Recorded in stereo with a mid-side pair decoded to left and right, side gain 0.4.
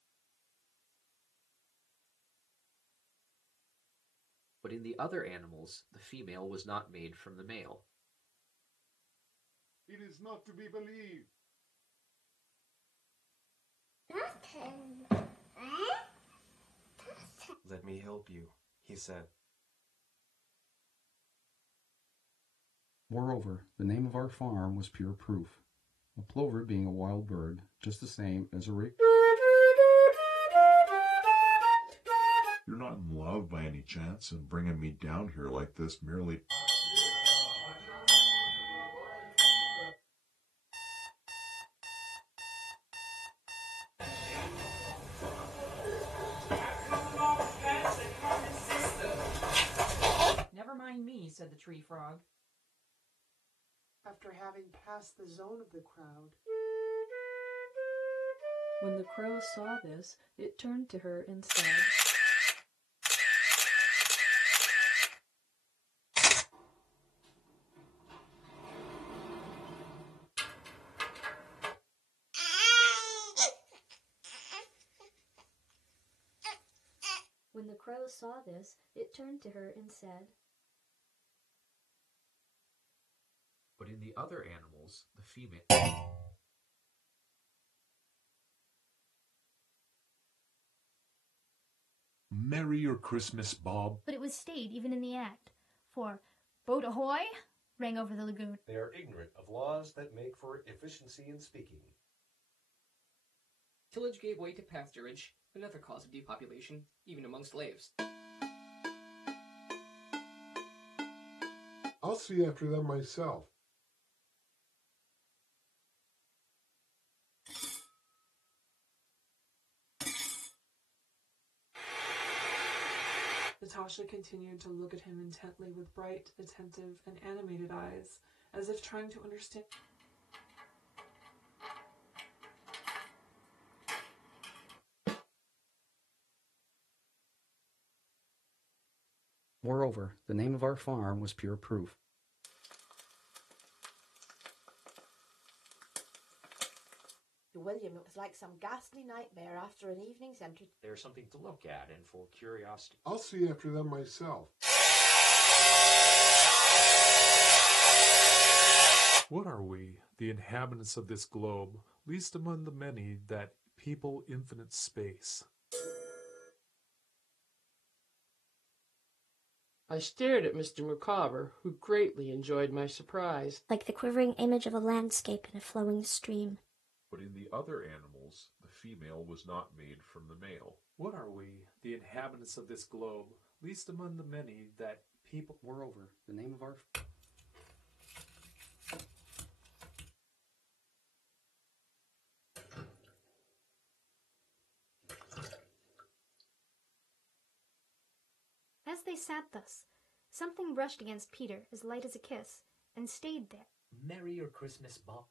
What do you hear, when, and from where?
4.6 s a man speaking: 45° right, 1.0 m
9.9 s a man speaking: 65° right, 1.1 m
14.1 s a child speaking: 10° right, 0.8 m
17.6 s a man speaking: 30° right, 1.2 m
23.1 s a man speaking: 55° left, 0.5 m
29.0 s a flute: 70° right, 1.7 m
32.7 s a man speaking: 15° right, 1.3 m
36.5 s a bell: 50° right, 1.9 m
40.7 s an alarm clock: 65° right, 2 m
44.0 s a zipper: 35° right, 1.5 m
50.5 s a woman speaking: 45° right, 1.3 m
54.0 s a woman speaking: 60° right, 2 m
56.5 s a flute: 55° right, 1.8 m
58.8 s a woman speaking: 55° right, 0.8 m
61.5 s a camera shutter: 25° left, 0.5 m
66.5 s a sliding door: 60° right, 1.6 m
70.4 s scissors: 20° right, 0.9 m
72.3 s a baby crying: 55° right, 0.7 m
77.5 s a woman speaking: 35° right, 1.1 m
83.8 s a man speaking: 25° right, 1.8 m
85.7 s a clunk: 65° right, 0.9 m
92.3 s a man speaking: 55° right, 0.8 m
94.1 s a woman speaking: 5° left, 0.8 m
98.7 s a man speaking: 70° right, 2 m
103.9 s a man speaking: 60° right, 1.4 m
108.0 s a ringtone: 15° right, 1.2 m
112.0 s a man speaking: 50° right, 1.6 m
117.5 s dishes clattering: 5° right, 1.1 m
121.8 s frying: 30° right, 0.8 m
123.6 s a woman speaking: 70° right, 1.9 m
129.7 s scissors: straight ahead, 1.0 m
135.1 s a snare drum: 55° right, 0.5 m
139.6 s a man speaking: straight ahead, 0.6 m
142.4 s frying: 25° right, 1.2 m
147.5 s a woman speaking: 40° right, 1.5 m
150.8 s a man speaking: 50° right, 1.4 m
153.1 s a man speaking: 55° right, 1.6 m
154.6 s hammering: 40° right, 1.7 m
159.3 s a man speaking: 15° right, 0.6 m
165.7 s a chime: 60° right, 1.8 m
169.9 s a woman speaking: 30° right, 0.8 m
173.7 s a woman speaking: 20° right, 0.7 m
177.1 s a man speaking: 20° right, 0.9 m
181.0 s a man speaking: 60° right, 1.3 m
185.6 s a man speaking: 50° right, 1.0 m
186.9 s a clink: 70° right, 2 m
192.6 s dripping: 30° right, 1.6 m
198.9 s a woman speaking: 25° right, 0.9 m
203.9 s a man speaking: 50° right, 1.6 m